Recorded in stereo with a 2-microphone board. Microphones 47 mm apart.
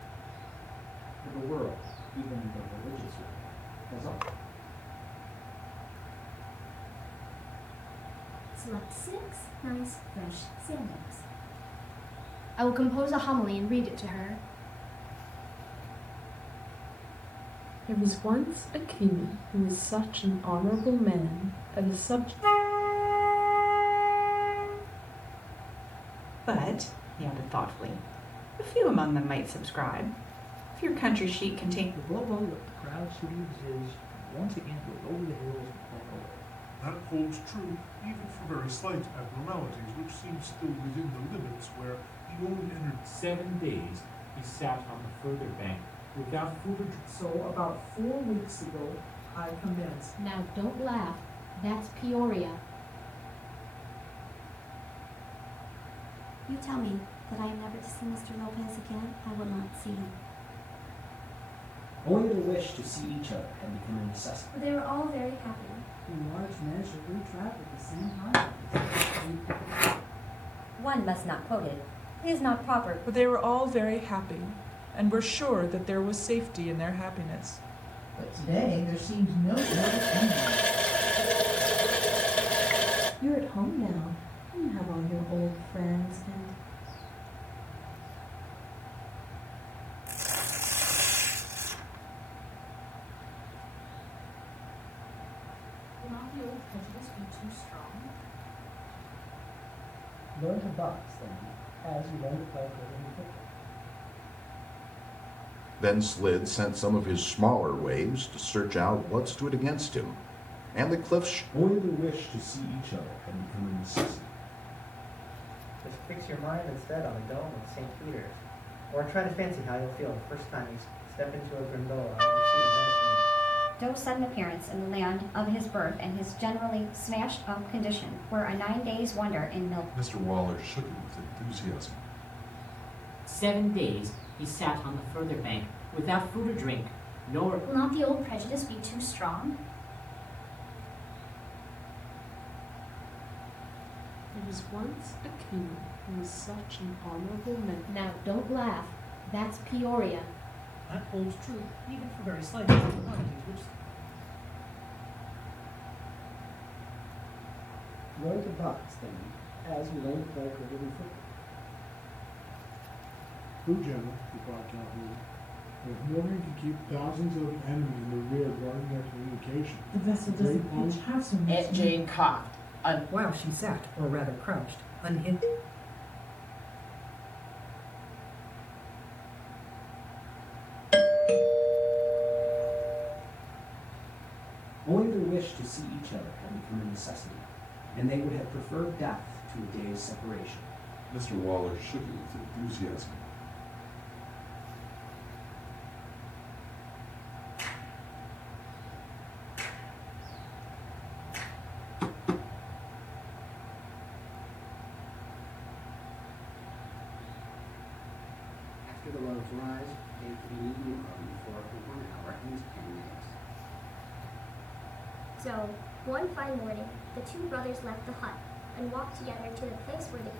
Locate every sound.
1.2 s a man speaking: 70° left (ahead or behind), 2.5 m
4.2 s a splash: 25° right (ahead or behind), 0.8 m
8.6 s a woman speaking: 60° left (ahead or behind), 4.5 m
12.6 s a woman speaking: 10° left (ahead or behind), 2 m
17.9 s a woman speaking: 35° right (ahead or behind), 1.1 m
22.4 s a flute: 50° left (ahead or behind), 2 m
26.5 s a woman speaking: 25° left (ahead or behind), 1.6 m
31.9 s a man speaking: 30° left (ahead or behind), 3 m
36.8 s a man speaking: 60° left (ahead or behind), 1.9 m
43.0 s a man speaking: 80° left, 6 m
47.1 s a woman speaking: 65° left (ahead or behind), 3.5 m
50.2 s a woman speaking: 25° left (ahead or behind), 2.5 m
56.5 s a woman speaking: 70° left (ahead or behind), 2 m
62.0 s a man speaking: 50° left (ahead or behind), 3.5 m
64.5 s a woman speaking: 70° left (ahead or behind), 6 m
66.1 s a woman speaking: 60° left (ahead or behind), 3 m
68.3 s scissors: 45° left (ahead or behind), 1.7 m
70.8 s a woman speaking: 45° left (ahead or behind), 2.5 m
73.1 s a woman speaking: 5° right (ahead or behind), 1.1 m
78.2 s a woman speaking: 70° left (ahead or behind), 4.5 m
79.6 s a running tap: 25° left (ahead or behind), 0.7 m
83.2 s a woman speaking: 15° left (ahead or behind), 4 m
90.1 s tearing paper: 70° right (ahead or behind), 0.9 m
96.0 s a woman speaking: 75° left (ahead or behind), 5 m
100.3 s a man speaking: 25° left (ahead or behind), 1.5 m
105.8 s a man speaking: 10° right (ahead or behind), 1.0 m
111.5 s a man speaking: 75° left (ahead or behind), 5 m
114.0 s a drawer: 15° right (ahead or behind), 1.8 m
115.8 s a man speaking: 75° left (ahead or behind), 4.5 m
122.2 s a trumpet: 25° left (ahead or behind), 0.8 m
123.8 s a woman speaking: 40° left (ahead or behind), 2 m
129.9 s a man speaking: 5° right (ahead or behind), 2.5 m
133.3 s a man speaking: 55° left (ahead or behind), 4 m
137.7 s a woman speaking: 60° left (ahead or behind), 3 m
144.3 s a woman speaking: 5° left (ahead or behind), 2.5 m
147.9 s a woman speaking: 55° left (ahead or behind), 5 m
150.9 s a man speaking: 10° right (ahead or behind), 1.9 m
152.7 s a door slam: 70° left (ahead or behind), 5.5 m
158.2 s a man speaking: 70° left (ahead or behind), 4.5 m
163.7 s a man speaking: 30° left (ahead or behind), 4 m
169.9 s a woman speaking: 65° left (ahead or behind), 6.5 m
171.5 s a woman speaking: 55° left (ahead or behind), 2.5 m
173.1 s a man speaking: 40° right (ahead or behind), 1.7 m
175.4 s a cowbell: 60° left (ahead or behind), 0.5 m
180.9 s a doorbell: 20° left (ahead or behind), 1.6 m
184.8 s a man speaking: 80° left, 5.5 m
191.1 s a man speaking: 70° left (ahead or behind), 5 m
197.6 s a crack: 45° left (ahead or behind), 4 m
202.0 s tapping: 15° left (ahead or behind), 0.7 m
208.9 s a man speaking: 75° left (ahead or behind), 5.5 m
215.4 s a woman speaking: centre (ahead or behind), 3.5 m